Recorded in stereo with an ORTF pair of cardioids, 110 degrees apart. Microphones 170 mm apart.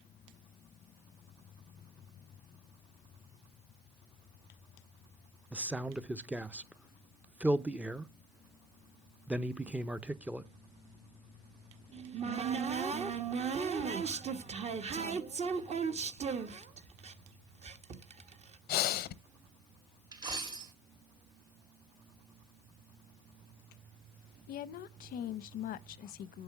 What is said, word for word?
The sound of his gasp filled the air. Then he became articulate. Mein Stifthalter. Heizung und Stift. He had not changed much as he grew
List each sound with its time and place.
5.5 s a man speaking: 5° right, 0.6 m
11.9 s a cupboard door: 40° right, 1.3 m
18.7 s breathing: 65° left, 0.7 m
20.1 s a dropped coin: 25° right, 1.2 m
24.5 s a woman speaking: 60° left, 0.7 m